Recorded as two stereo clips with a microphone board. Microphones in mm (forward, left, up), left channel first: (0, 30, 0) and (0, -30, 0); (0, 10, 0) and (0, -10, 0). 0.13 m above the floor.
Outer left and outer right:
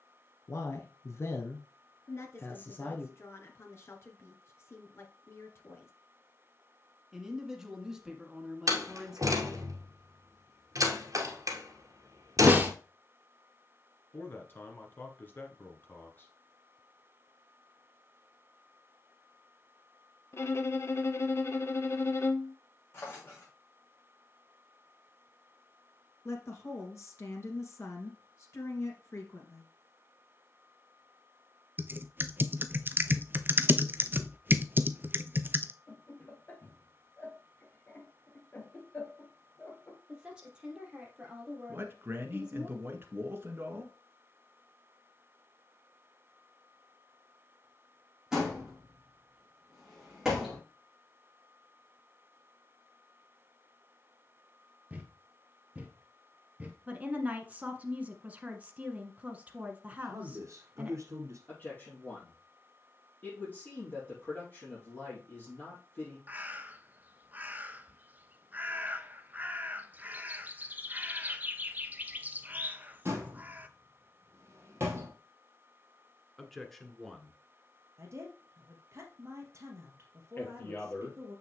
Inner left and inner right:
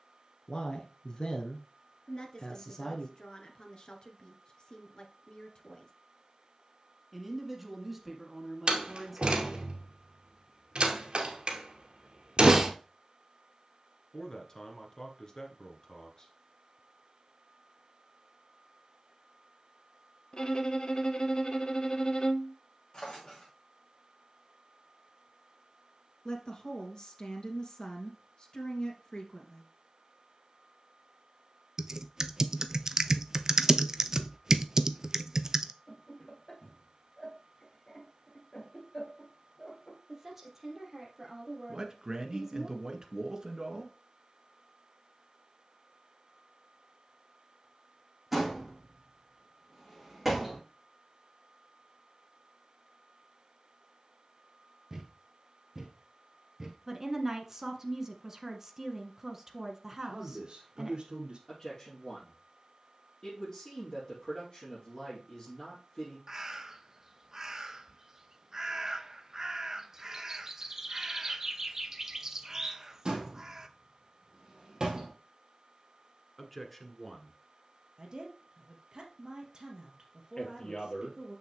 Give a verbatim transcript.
Why, then, In that has discussion, the society. boats drawn upon the sheltered beach seemed like mere toys. An individual newspaper owner might, for instance, For that time I talked as that girl talks. Let the whole stand in the sun, stirring it frequently. With such a tender heart for all the world, What, Granny and the white wolf and all? But in the night soft music was heard stealing close towards the house. Upon this, understood this. Objection one. It would seem that the production of light is not fitting. Objection one. I did. I would cut my tongue out before At I the would other.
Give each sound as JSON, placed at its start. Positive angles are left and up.
{"t": 0.5, "sound": "a man speaking", "side_deg": 50, "distance_m": 1.7}
{"t": 2.1, "sound": "a woman speaking", "side_deg": 45, "distance_m": 1.9}
{"t": 7.1, "sound": "a man speaking", "side_deg": -10, "distance_m": 1.6}
{"t": 8.7, "sound": "a door slam", "side_deg": -65, "distance_m": 1.9}
{"t": 12.5, "sound": "a snare drum", "side_deg": -30, "distance_m": 1.2}
{"t": 14.1, "sound": "a man speaking", "side_deg": 35, "distance_m": 1.9}
{"t": 20.3, "sound": "a violin", "side_deg": 45, "distance_m": 0.8}
{"t": 22.9, "sound": "a drawer", "side_deg": 40, "distance_m": 4.5}
{"t": 26.2, "sound": "a woman speaking", "side_deg": 50, "distance_m": 2.5}
{"t": 31.8, "sound": "typing on a keyboard", "side_deg": -35, "distance_m": 0.5}
{"t": 35.9, "sound": "laughter", "side_deg": 30, "distance_m": 2.0}
{"t": 40.1, "sound": "a woman speaking", "side_deg": -15, "distance_m": 3.0}
{"t": 41.7, "sound": "a man speaking", "side_deg": -40, "distance_m": 1.7}
{"t": 48.3, "sound": "a door slam", "side_deg": -10, "distance_m": 5.5}
{"t": 54.9, "sound": "a thud", "side_deg": -25, "distance_m": 1.5}
{"t": 56.9, "sound": "a woman speaking", "side_deg": -25, "distance_m": 1.4}
{"t": 59.9, "sound": "a man speaking", "side_deg": -55, "distance_m": 2.0}
{"t": 61.5, "sound": "a man speaking", "side_deg": 30, "distance_m": 5.0}
{"t": 66.3, "sound": "a bird", "side_deg": -30, "distance_m": 0.7}
{"t": 73.0, "sound": "a door slam", "side_deg": -40, "distance_m": 2.5}
{"t": 76.4, "sound": "a man speaking", "side_deg": 5, "distance_m": 1.6}
{"t": 78.0, "sound": "a woman speaking", "side_deg": -50, "distance_m": 2.5}
{"t": 80.4, "sound": "a man speaking", "side_deg": 35, "distance_m": 4.0}